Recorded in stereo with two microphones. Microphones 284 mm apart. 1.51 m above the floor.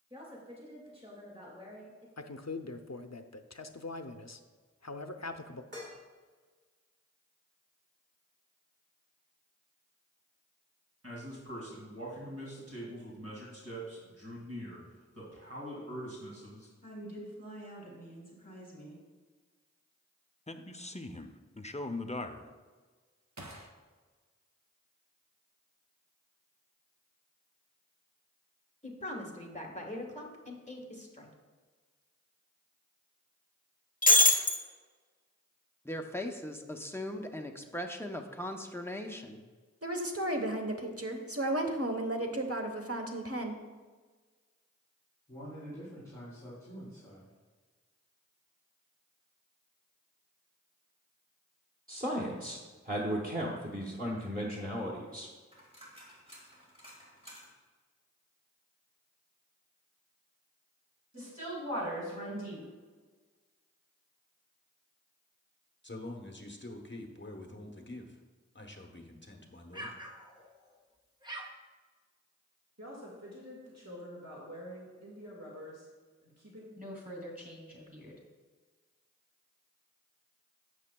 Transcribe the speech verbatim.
He also fidgeted the children about wearing it. I conclude, therefore, that the test of liveliness, however applicable... As this person, walking amidst the tables with measured steps, drew near, the pallid earnestness of his... How you did fly out at me and surprise me. Can't you see him and show him the diary? He promised to be back by eight o'clock, and eight is striking. Their faces assumed an expression of consternation. There was a story behind the picture, so I went home and let it drip out of a fountain pen. One in a different time saw two inside. Science had to account for these unconventionalities. Distilled waters run deep. So long as you still keep wherewithal to give, I shall be content, my lord. He also fidgeted the children about wearing India rubbers and keeping... No further change appeared.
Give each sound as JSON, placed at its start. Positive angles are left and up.
{"t": 0.1, "sound": "a woman speaking", "side_deg": -20, "distance_m": 2.0}
{"t": 2.2, "sound": "a man speaking", "side_deg": 65, "distance_m": 0.6}
{"t": 5.7, "sound": "dishes clattering", "side_deg": -40, "distance_m": 1.7}
{"t": 11.0, "sound": "a man speaking", "side_deg": -55, "distance_m": 2.5}
{"t": 16.8, "sound": "a woman speaking", "side_deg": 30, "distance_m": 3.0}
{"t": 20.5, "sound": "a man speaking", "side_deg": 25, "distance_m": 0.5}
{"t": 23.4, "sound": "a gunshot", "side_deg": -70, "distance_m": 0.8}
{"t": 28.8, "sound": "a woman speaking", "side_deg": 25, "distance_m": 1.4}
{"t": 34.0, "sound": "breaking glass", "side_deg": 30, "distance_m": 0.7}
{"t": 35.9, "sound": "a woman speaking", "side_deg": 10, "distance_m": 0.7}
{"t": 39.8, "sound": "a woman speaking", "side_deg": -55, "distance_m": 1.0}
{"t": 45.3, "sound": "a man speaking", "side_deg": 10, "distance_m": 3.0}
{"t": 51.9, "sound": "a man speaking", "side_deg": -30, "distance_m": 1.0}
{"t": 55.5, "sound": "a dropped coin", "side_deg": -20, "distance_m": 2.0}
{"t": 61.1, "sound": "a woman speaking", "side_deg": -80, "distance_m": 4.0}
{"t": 65.8, "sound": "a man speaking", "side_deg": 40, "distance_m": 1.0}
{"t": 69.7, "sound": "an explosion", "side_deg": -15, "distance_m": 0.9}
{"t": 72.8, "sound": "a woman speaking", "side_deg": -65, "distance_m": 1.6}
{"t": 76.8, "sound": "a woman speaking", "side_deg": -30, "distance_m": 2.5}